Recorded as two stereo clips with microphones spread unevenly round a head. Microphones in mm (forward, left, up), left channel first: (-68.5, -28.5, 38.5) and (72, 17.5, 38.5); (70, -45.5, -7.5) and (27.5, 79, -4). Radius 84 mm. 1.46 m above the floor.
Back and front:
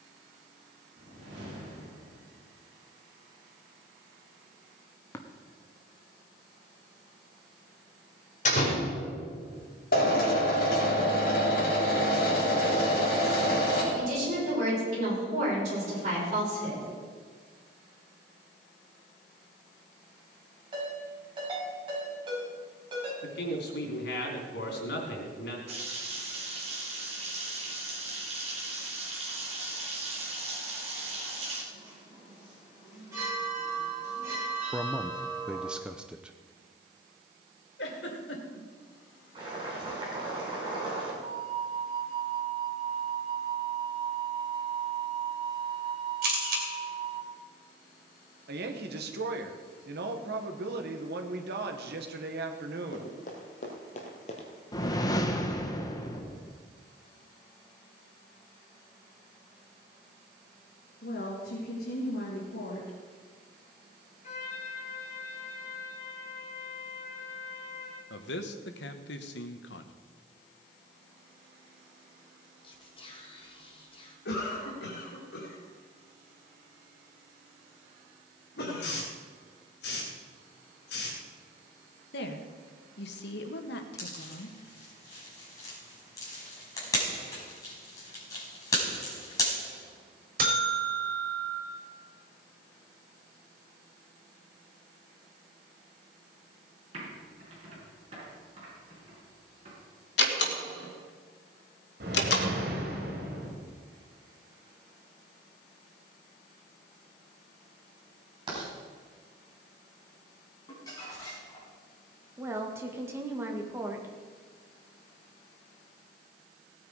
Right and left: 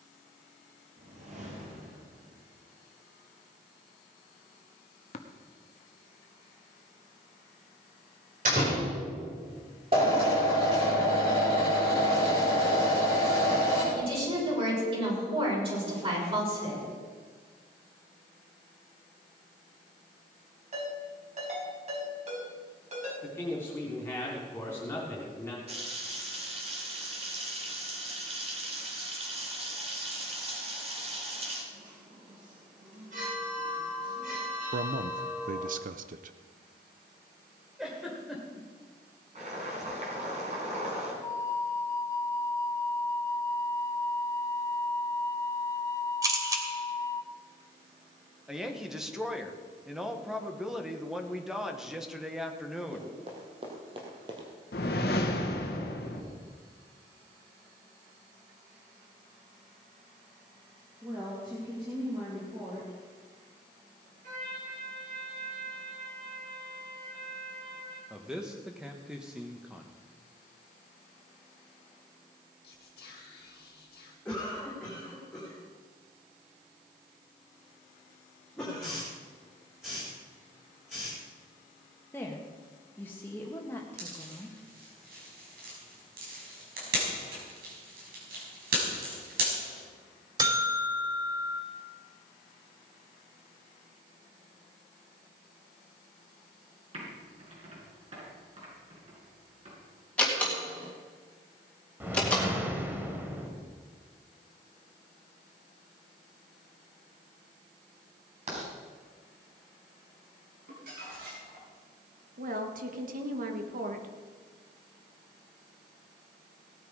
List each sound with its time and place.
1.0 s a whoosh: 85° left, 5.5 m
5.1 s tapping: 90° right, 1.0 m
8.4 s a door slam: 155° left, 4.5 m
9.9 s a drill: 170° left, 4.5 m
13.9 s a woman speaking: 60° left, 7 m
20.7 s a ringtone: 80° left, 6 m
23.2 s a man speaking: 150° right, 3 m
25.7 s a running tap: 70° left, 3.5 m
31.7 s a chime: 90° left, 6 m
34.7 s a man speaking: 100° left, 0.5 m
37.8 s a giggle: 165° right, 1.9 m
39.4 s boiling: 80° left, 4.5 m
41.2 s a flute: 20° right, 0.7 m
46.2 s a camera shutter: 45° left, 2.5 m
48.5 s a woman speaking: 20° left, 1.5 m
52.9 s running footsteps: 160° left, 4 m; by 54.5 s 155° left, 2 m
54.7 s a whoosh: 95° right, 1.2 m
61.0 s a woman speaking: 175° right, 3 m
64.2 s a trumpet: 155° left, 3.5 m
68.1 s a man speaking: 165° right, 1.2 m
72.6 s whispering: 110° right, 1.9 m
74.2 s a cough: 155° right, 3 m
78.8 s a hiss: 165° right, 3.5 m
82.1 s a woman speaking: 150° right, 1.5 m
84.0 s a pop: 130° left, 5.5 m
90.4 s a buzzer: 50° left, 5.5 m
96.9 s typing on a keyboard: 70° left, 6 m
100.2 s a door slam: 155° right, 1.8 m
102.0 s a whoosh: 35° left, 2 m
108.5 s writing: 80° left, 4 m
110.7 s crumpling: 130° left, 5 m
112.4 s a woman speaking: 95° left, 1.7 m